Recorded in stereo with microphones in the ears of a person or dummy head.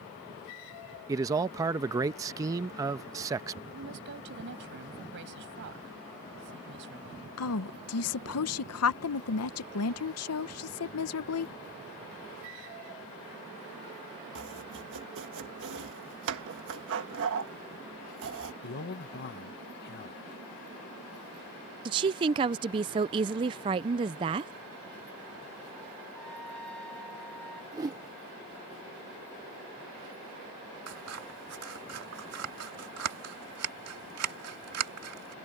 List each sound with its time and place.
1.1 s a man speaking: 20° right (ahead or behind)
3.7 s a woman speaking: 65° right (ahead or behind)
7.4 s a woman speaking: 80° left
14.3 s chopping: 65° right (ahead or behind)
18.6 s a man speaking: 50° left (ahead or behind)
21.9 s a woman speaking: 25° right (ahead or behind)
26.1 s a trumpet: 5° left (ahead or behind)
27.7 s a whoosh: 25° right (ahead or behind)
30.9 s scissors: 80° right